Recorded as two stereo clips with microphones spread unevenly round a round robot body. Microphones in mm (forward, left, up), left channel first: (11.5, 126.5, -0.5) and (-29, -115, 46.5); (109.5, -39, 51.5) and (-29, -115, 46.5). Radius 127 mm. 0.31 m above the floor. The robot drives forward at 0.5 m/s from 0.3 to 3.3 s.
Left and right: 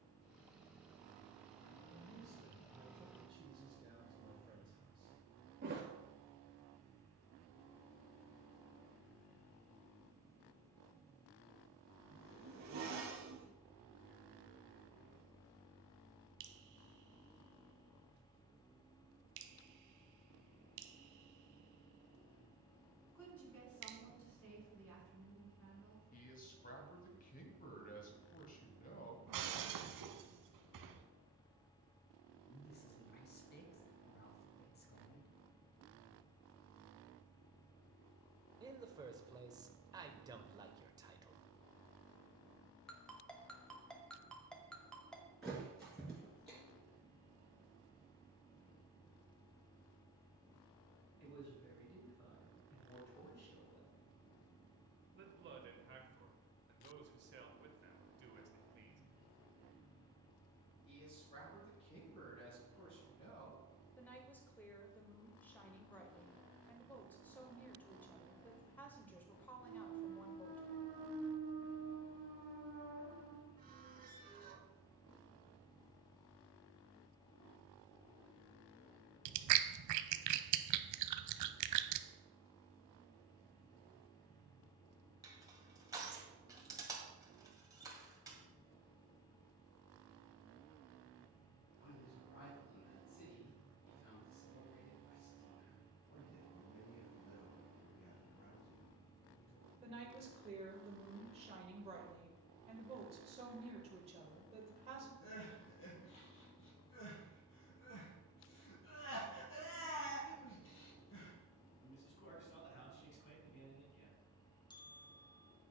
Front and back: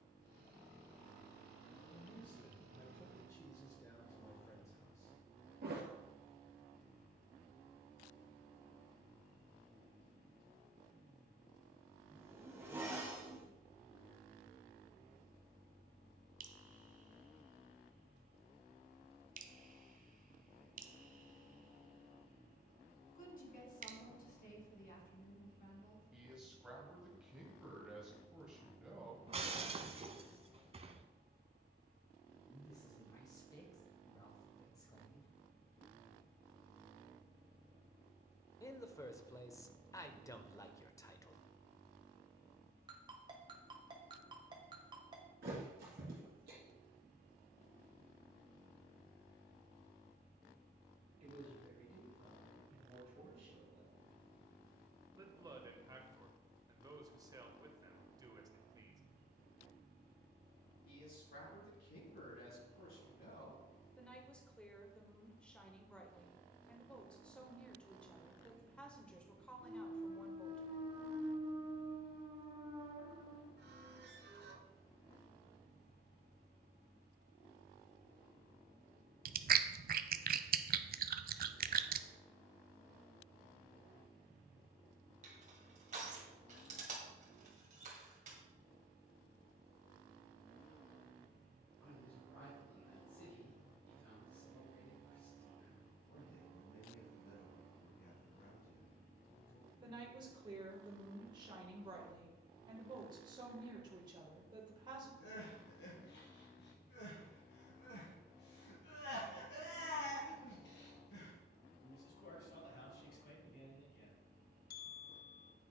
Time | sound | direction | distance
1.9 | a man speaking | 15° right | 2 m
5.6 | a thud | 145° right | 2 m
12.1 | a zipper | 80° right | 2 m
16.4 | dripping | 115° right | 0.9 m
23.1 | a woman speaking | straight ahead | 3 m
26.1 | a man speaking | 125° left | 1.6 m
29.3 | breaking glass | 100° right | 1.0 m
32.5 | a man speaking | 95° left | 1.6 m
38.6 | a man speaking | 20° right | 0.9 m
42.9 | a ringtone | 155° left | 1.2 m
45.4 | a thud | 165° left | 2.5 m
51.2 | a man speaking | 155° left | 4.5 m
55.1 | a man speaking | 110° right | 1.5 m
60.9 | a man speaking | 10° left | 4 m
64.0 | a woman speaking | 105° left | 1.1 m
69.6 | a clunk | 95° right | 4 m
73.6 | a squeak | 160° right | 1.1 m
79.2 | chewing | 120° right | 0.6 m
85.2 | crushing | straight behind | 2 m
91.8 | a man speaking | 105° left | 4.5 m
96.1 | a man speaking | 20° left | 2.0 m
99.8 | a woman speaking | 160° right | 1.6 m
105.2 | crying | 35° left | 2.5 m
111.8 | a man speaking | 40° left | 4 m
114.7 | a bell | 5° left | 0.7 m